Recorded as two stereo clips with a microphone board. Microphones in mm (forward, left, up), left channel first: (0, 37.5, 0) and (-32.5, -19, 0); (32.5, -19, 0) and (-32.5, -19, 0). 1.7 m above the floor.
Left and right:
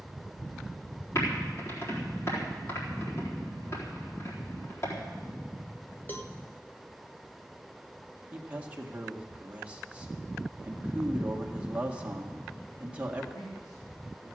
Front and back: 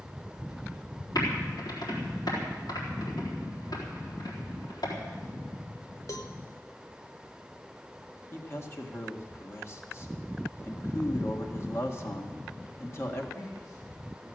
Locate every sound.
1.1 s typing on a keyboard: 15° left, 4 m
6.1 s a cowbell: 10° left, 1.1 m
8.3 s a man speaking: 50° right, 1.8 m
13.3 s a man speaking: 45° left, 3.5 m